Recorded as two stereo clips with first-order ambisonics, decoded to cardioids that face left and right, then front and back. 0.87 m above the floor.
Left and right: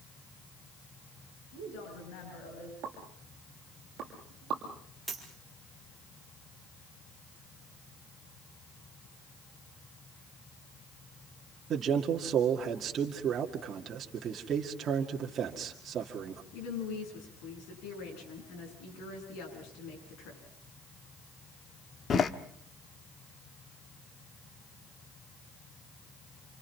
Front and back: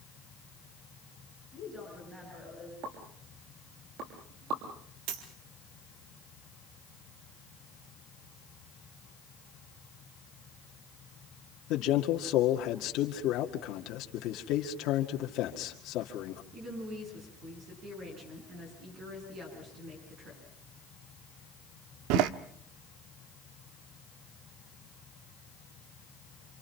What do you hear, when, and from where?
1.5 s a woman speaking: 95° left, 9 m
2.8 s a pop: 145° right, 6.5 m
5.1 s a dropped coin: 170° right, 3 m
11.7 s a man speaking: 30° right, 2 m
16.5 s a woman speaking: 125° left, 10 m
22.1 s a door slam: 155° left, 1.0 m